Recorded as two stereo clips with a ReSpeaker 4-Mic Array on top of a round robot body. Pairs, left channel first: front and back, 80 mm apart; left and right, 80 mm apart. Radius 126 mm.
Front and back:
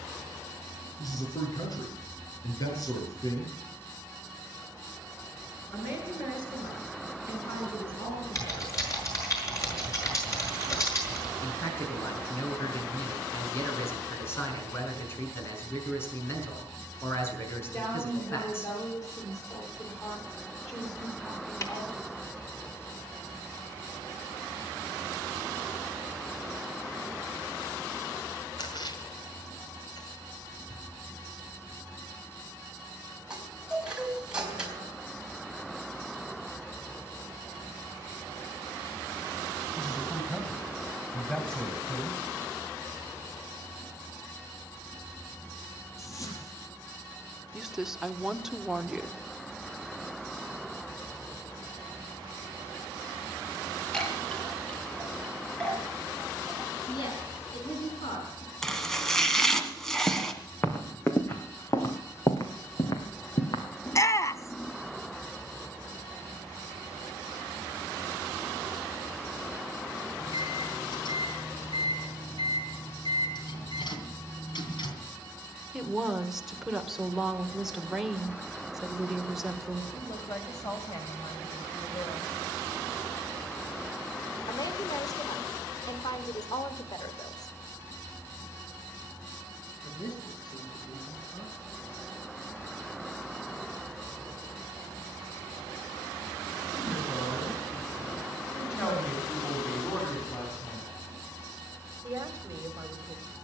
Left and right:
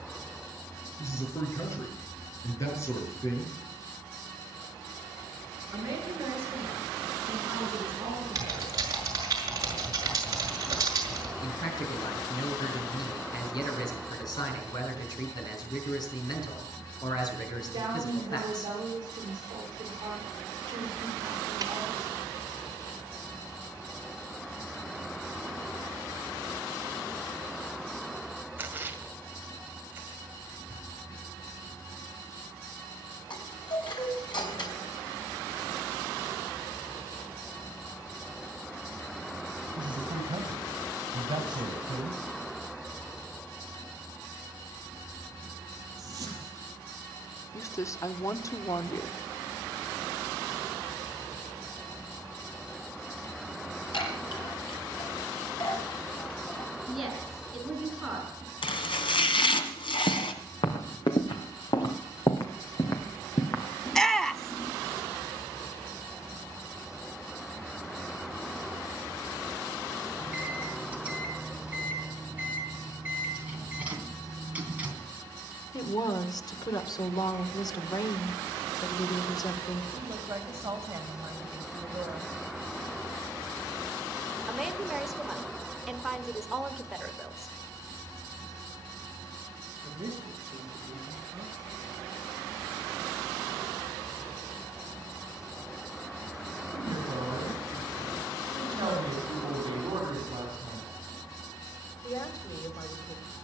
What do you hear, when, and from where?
1.0 s a man speaking: 40° left, 6 m
5.7 s a woman speaking: 30° right, 7.5 m
8.3 s typing on a keyboard: 45° right, 6.5 m
11.4 s a man speaking: 60° left, 5 m
17.7 s a woman speaking: 50° right, 9 m
21.6 s a snare drum: 50° right, 2.5 m
28.6 s a splash: 25° right, 2.0 m
33.3 s a chime: 100° left, 4 m
39.8 s a man speaking: 80° right, 3 m
46.0 s a whoosh: 50° right, 5.5 m
47.5 s a woman speaking: 100° left, 1.1 m
53.9 s a chime: 80° left, 5 m
56.9 s a woman speaking: 5° right, 7 m
58.6 s chopping: 85° left, 1.6 m
60.1 s footsteps: 75° left, 2.5 m; by 63.6 s 30° left, 2.5 m
63.9 s a shout: 10° left, 1.0 m
70.2 s a microwave: 20° right, 3 m
75.7 s a woman speaking: 95° left, 2.0 m
79.9 s a woman speaking: 40° right, 3.5 m
84.5 s a woman speaking: 5° right, 2 m
89.8 s a man speaking: 30° right, 6 m
96.7 s a woman speaking: 60° right, 4.5 m
102.0 s a woman speaking: 125° left, 3 m